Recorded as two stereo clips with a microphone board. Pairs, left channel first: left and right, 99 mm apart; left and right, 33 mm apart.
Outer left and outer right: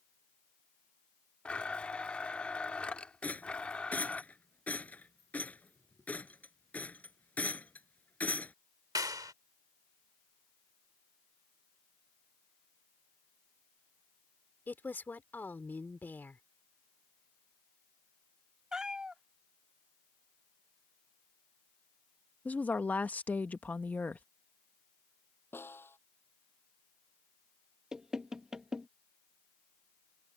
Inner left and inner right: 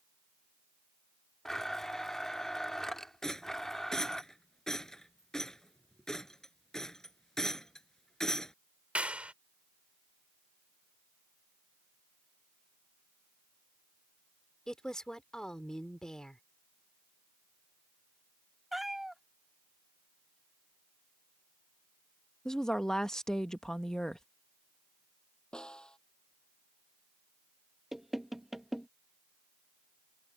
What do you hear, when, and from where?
1.4 s a blender: 10° left (ahead or behind)
3.2 s a rattle: 15° left (ahead or behind)
8.9 s a clap: 40° right (ahead or behind)
14.7 s a woman speaking: 20° left (ahead or behind)
18.7 s a cat meowing: 5° right (ahead or behind)
22.4 s a woman speaking: 15° left (ahead or behind)
25.5 s a snare drum: 25° left (ahead or behind)
27.9 s knocking: 5° right (ahead or behind)